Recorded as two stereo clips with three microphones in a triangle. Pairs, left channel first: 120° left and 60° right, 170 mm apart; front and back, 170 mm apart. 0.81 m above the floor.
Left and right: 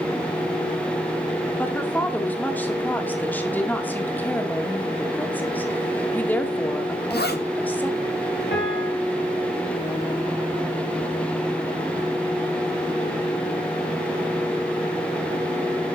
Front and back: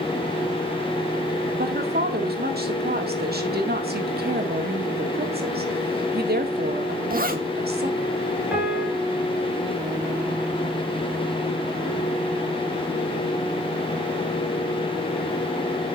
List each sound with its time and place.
1.6 s a woman speaking: 160° right, 2 m
7.1 s a zipper: 145° left, 1.2 m
8.5 s a piano: 95° left, 4.5 m